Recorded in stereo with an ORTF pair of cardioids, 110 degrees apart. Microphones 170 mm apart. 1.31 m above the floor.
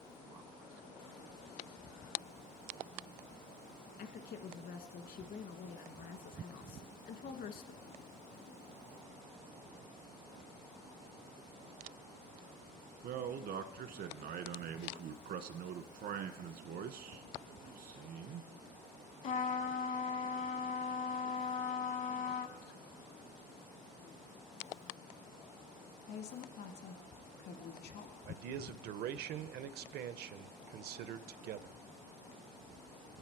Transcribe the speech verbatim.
After Kit was arrested, she blamed Malia at Lass's house and told her a story. Well, doctor, said Knight, unable to repress a note of triumph in his voice. See? Place on the platter, covered with chalk. Ideas of duration and expansion considered together.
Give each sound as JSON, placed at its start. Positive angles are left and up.
{"t": 4.0, "sound": "a woman speaking", "azimuth_deg": 60, "distance_m": 1.3}
{"t": 13.0, "sound": "a man speaking", "azimuth_deg": -70, "distance_m": 1.2}
{"t": 19.2, "sound": "a trumpet", "azimuth_deg": 55, "distance_m": 1.0}
{"t": 26.1, "sound": "a woman speaking", "azimuth_deg": 70, "distance_m": 1.7}
{"t": 28.3, "sound": "a man speaking", "azimuth_deg": -70, "distance_m": 0.7}